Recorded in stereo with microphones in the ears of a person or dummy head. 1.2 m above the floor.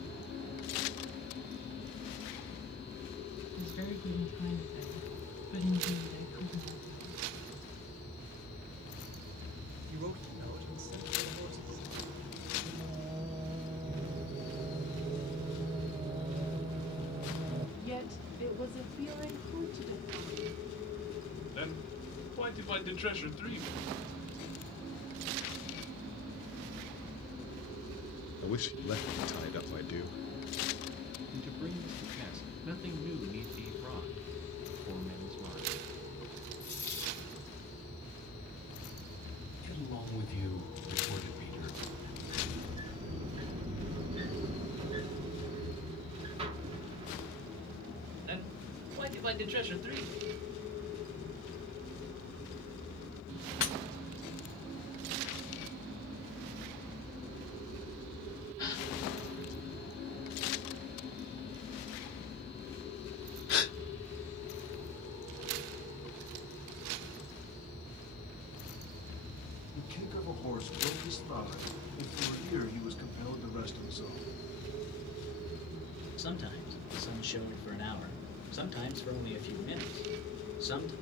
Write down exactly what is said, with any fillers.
It's very good and kind of thing, but indeed I couldn't have known. You wrote the note and sent it to the horses. Yet it was a feeling food to them. Then why divide the treasure three ways? I wish he'd left me tied up, I do. And to bring this to pass, nothing new need be brought before men's minds. Get along with you, reported Peter. Then why divide the treasure three? Broke his thigh, and for a year he was compelled to rest on his own. Sometimes the sun shone for an hour, sometimes for only a few minutes, sometimes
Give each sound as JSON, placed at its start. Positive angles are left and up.
{"t": 3.6, "sound": "a woman speaking", "side_deg": 70, "distance_m": 1.8}
{"t": 9.9, "sound": "a man speaking", "side_deg": -65, "distance_m": 0.9}
{"t": 12.7, "sound": "singing", "side_deg": -30, "distance_m": 0.6}
{"t": 17.8, "sound": "a woman speaking", "side_deg": 10, "distance_m": 2.5}
{"t": 21.6, "sound": "a man speaking", "side_deg": 25, "distance_m": 2.5}
{"t": 28.4, "sound": "a man speaking", "side_deg": 60, "distance_m": 0.6}
{"t": 31.3, "sound": "a man speaking", "side_deg": -10, "distance_m": 1.4}
{"t": 36.6, "sound": "a dropped coin", "side_deg": 5, "distance_m": 3.0}
{"t": 39.6, "sound": "a man speaking", "side_deg": 55, "distance_m": 2.5}
{"t": 41.9, "sound": "a sliding door", "side_deg": -25, "distance_m": 0.8}
{"t": 48.3, "sound": "a man speaking", "side_deg": -55, "distance_m": 2.0}
{"t": 53.6, "sound": "breaking glass", "side_deg": 60, "distance_m": 2.5}
{"t": 58.6, "sound": "a gasp", "side_deg": 20, "distance_m": 2.5}
{"t": 63.5, "sound": "a gasp", "side_deg": 50, "distance_m": 1.8}
{"t": 69.8, "sound": "a man speaking", "side_deg": 25, "distance_m": 3.0}
{"t": 76.2, "sound": "a man speaking", "side_deg": 50, "distance_m": 2.0}